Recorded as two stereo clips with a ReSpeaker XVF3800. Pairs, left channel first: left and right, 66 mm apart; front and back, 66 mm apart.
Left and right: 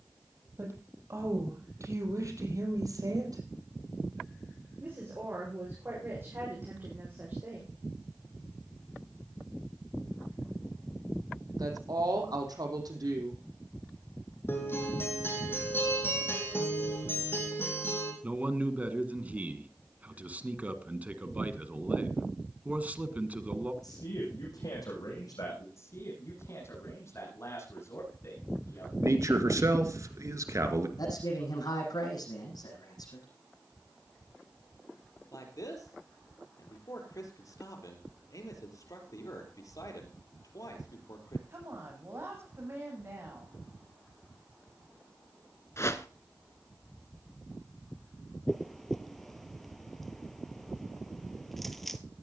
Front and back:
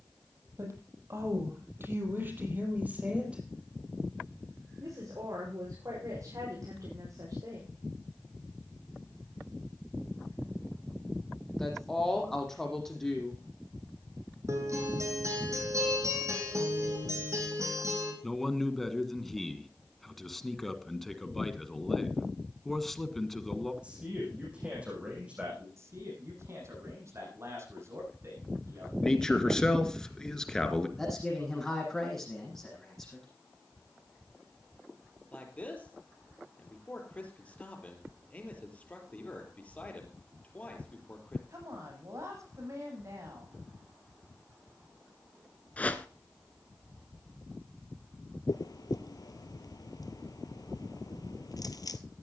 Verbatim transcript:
But, oh, do you wish to hear me say it? Missus Orr, who was quite rich, had attempted no such thing. That's all I'll trouble to do. No one knew better than he how to sneak up and take a bite at a leg, or slip into the lo- See if you can't arrange that. See if you can't arrange that last resort thing. Yep. Nature herself is cavalier. That's giving him high praise then, said Ransford. Like this? And before Chris could stop him, Amos had struck the earth beside him twice before Chris... Come on, we'll ask the man now.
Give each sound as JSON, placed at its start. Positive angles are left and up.
{"t": 0.6, "sound": "a woman speaking", "azimuth_deg": -140, "distance_m": 6.0}
{"t": 4.8, "sound": "a woman speaking", "azimuth_deg": -145, "distance_m": 7.0}
{"t": 11.6, "sound": "a woman speaking", "azimuth_deg": -80, "distance_m": 5.0}
{"t": 14.5, "sound": "a guitar", "azimuth_deg": 145, "distance_m": 4.0}
{"t": 18.2, "sound": "a man speaking", "azimuth_deg": -80, "distance_m": 1.3}
{"t": 23.8, "sound": "a man speaking", "azimuth_deg": 110, "distance_m": 7.5}
{"t": 25.8, "sound": "a man speaking", "azimuth_deg": 135, "distance_m": 8.0}
{"t": 29.0, "sound": "a man speaking", "azimuth_deg": -75, "distance_m": 2.0}
{"t": 31.0, "sound": "a man speaking", "azimuth_deg": 85, "distance_m": 8.5}
{"t": 35.3, "sound": "a man speaking", "azimuth_deg": 70, "distance_m": 3.5}
{"t": 41.5, "sound": "a woman speaking", "azimuth_deg": -140, "distance_m": 8.0}
{"t": 45.8, "sound": "a whoosh", "azimuth_deg": 60, "distance_m": 0.9}
{"t": 48.5, "sound": "a dropped coin", "azimuth_deg": 5, "distance_m": 1.0}